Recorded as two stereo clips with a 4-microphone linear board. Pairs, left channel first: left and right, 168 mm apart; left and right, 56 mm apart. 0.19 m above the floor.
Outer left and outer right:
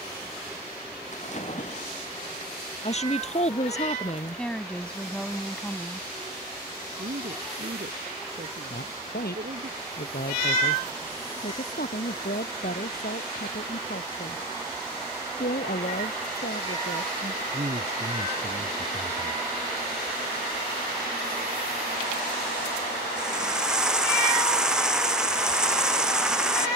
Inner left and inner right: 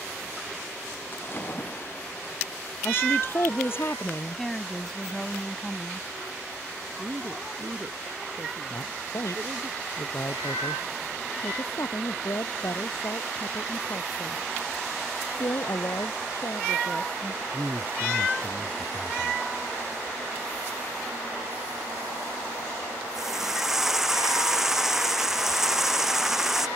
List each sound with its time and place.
1.1 s a splash: 45° left (ahead or behind)
2.8 s a woman speaking: 40° left (ahead or behind)
4.3 s a woman speaking: 5° left (ahead or behind)
7.0 s a woman speaking: 60° right (ahead or behind)
8.7 s a man speaking: 70° left (ahead or behind)
11.4 s a woman speaking: 70° left (ahead or behind)
17.5 s a man speaking: 45° right (ahead or behind)
23.2 s a drill: 5° right (ahead or behind)